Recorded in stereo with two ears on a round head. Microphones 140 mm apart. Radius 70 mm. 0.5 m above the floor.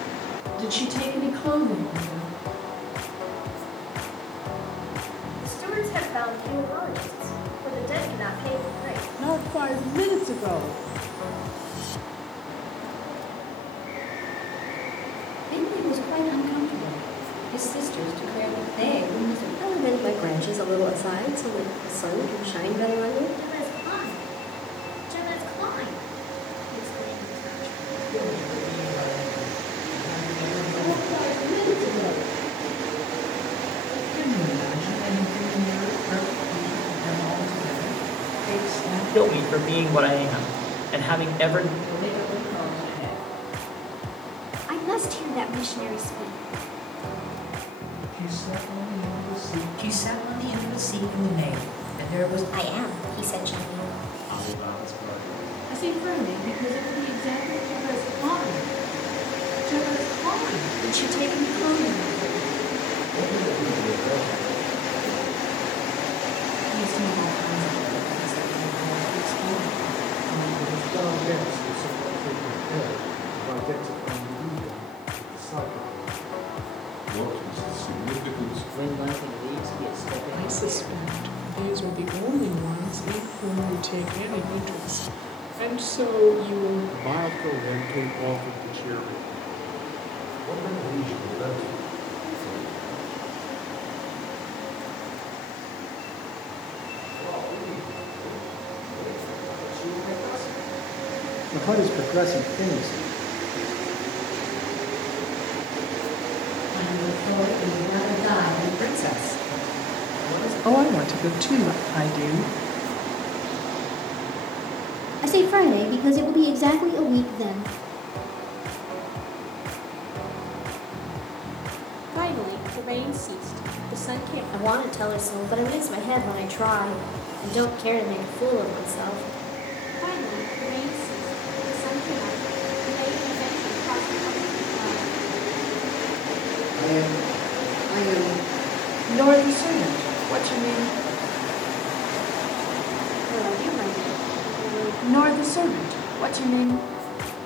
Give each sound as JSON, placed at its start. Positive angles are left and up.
{"t": 0.6, "sound": "a woman speaking", "side_deg": -10, "distance_m": 3.0}
{"t": 5.4, "sound": "a woman speaking", "side_deg": 10, "distance_m": 2.5}
{"t": 9.2, "sound": "a woman speaking", "side_deg": 15, "distance_m": 0.7}
{"t": 15.5, "sound": "a woman speaking", "side_deg": 75, "distance_m": 2.5}
{"t": 19.6, "sound": "a woman speaking", "side_deg": 15, "distance_m": 1.9}
{"t": 23.4, "sound": "a woman speaking", "side_deg": 70, "distance_m": 3.5}
{"t": 28.1, "sound": "a man speaking", "side_deg": 60, "distance_m": 5.0}
{"t": 30.8, "sound": "a woman speaking", "side_deg": 75, "distance_m": 6.0}
{"t": 34.1, "sound": "a woman speaking", "side_deg": 10, "distance_m": 2.5}
{"t": 39.1, "sound": "a man speaking", "side_deg": 10, "distance_m": 1.4}
{"t": 41.8, "sound": "a man speaking", "side_deg": 40, "distance_m": 3.5}
{"t": 44.7, "sound": "a woman speaking", "side_deg": -5, "distance_m": 1.4}
{"t": 48.1, "sound": "a man speaking", "side_deg": 55, "distance_m": 5.0}
{"t": 49.8, "sound": "a man speaking", "side_deg": 75, "distance_m": 3.5}
{"t": 52.5, "sound": "a woman speaking", "side_deg": 15, "distance_m": 2.0}
{"t": 54.3, "sound": "a man speaking", "side_deg": 50, "distance_m": 4.5}
{"t": 55.7, "sound": "a woman speaking", "side_deg": 55, "distance_m": 5.0}
{"t": 57.7, "sound": "a woman speaking", "side_deg": -5, "distance_m": 3.5}
{"t": 60.8, "sound": "a woman speaking", "side_deg": 20, "distance_m": 1.4}
{"t": 63.1, "sound": "a man speaking", "side_deg": 60, "distance_m": 7.0}
{"t": 66.7, "sound": "a woman speaking", "side_deg": 65, "distance_m": 4.5}
{"t": 70.6, "sound": "a man speaking", "side_deg": -10, "distance_m": 1.3}
{"t": 77.1, "sound": "a man speaking", "side_deg": 45, "distance_m": 3.5}
{"t": 78.7, "sound": "a man speaking", "side_deg": -20, "distance_m": 1.1}
{"t": 80.3, "sound": "a woman speaking", "side_deg": -40, "distance_m": 0.9}
{"t": 86.9, "sound": "a man speaking", "side_deg": -30, "distance_m": 0.8}
{"t": 90.5, "sound": "a man speaking", "side_deg": 5, "distance_m": 3.0}
{"t": 96.9, "sound": "a man speaking", "side_deg": 50, "distance_m": 6.0}
{"t": 101.5, "sound": "a man speaking", "side_deg": 25, "distance_m": 1.0}
{"t": 106.7, "sound": "a woman speaking", "side_deg": 75, "distance_m": 3.5}
{"t": 108.8, "sound": "a man speaking", "side_deg": 70, "distance_m": 2.0}
{"t": 110.7, "sound": "a woman speaking", "side_deg": -5, "distance_m": 0.8}
{"t": 115.2, "sound": "a woman speaking", "side_deg": -20, "distance_m": 0.9}
{"t": 122.2, "sound": "a woman speaking", "side_deg": -25, "distance_m": 0.9}
{"t": 124.5, "sound": "a woman speaking", "side_deg": 45, "distance_m": 1.5}
{"t": 130.0, "sound": "a woman speaking", "side_deg": 20, "distance_m": 3.5}
{"t": 136.7, "sound": "a man speaking", "side_deg": 75, "distance_m": 6.0}
{"t": 139.1, "sound": "a woman speaking", "side_deg": -10, "distance_m": 1.6}
{"t": 143.3, "sound": "a woman speaking", "side_deg": 0, "distance_m": 1.0}
{"t": 145.0, "sound": "a woman speaking", "side_deg": 15, "distance_m": 1.2}